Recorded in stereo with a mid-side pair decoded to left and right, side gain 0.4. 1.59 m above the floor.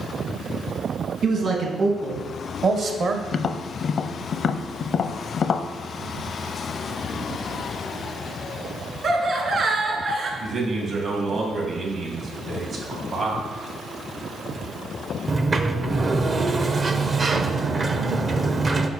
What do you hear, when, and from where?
1.2 s a man speaking: 60° right, 3 m; by 3.2 s 55° right, 1.1 m
3.3 s tapping: 50° left, 0.5 m
9.0 s laughter: 55° right, 2.5 m
10.4 s a man speaking: 65° right, 2.5 m
15.3 s a sliding door: 40° right, 0.7 m